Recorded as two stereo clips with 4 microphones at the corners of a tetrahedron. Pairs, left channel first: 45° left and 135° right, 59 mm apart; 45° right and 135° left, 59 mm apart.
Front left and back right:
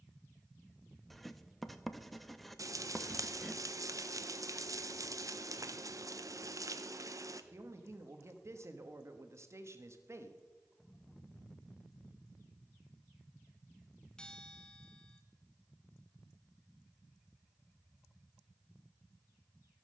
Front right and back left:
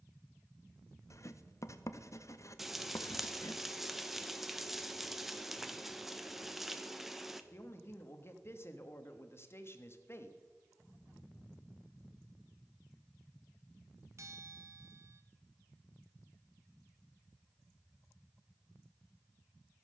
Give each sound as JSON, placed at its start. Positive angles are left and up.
{"t": 1.1, "sound": "writing", "azimuth_deg": -45, "distance_m": 0.6}
{"t": 2.6, "sound": "frying", "azimuth_deg": -140, "distance_m": 0.7}
{"t": 7.5, "sound": "a man speaking", "azimuth_deg": -95, "distance_m": 1.2}
{"t": 14.2, "sound": "a bell", "azimuth_deg": 115, "distance_m": 1.0}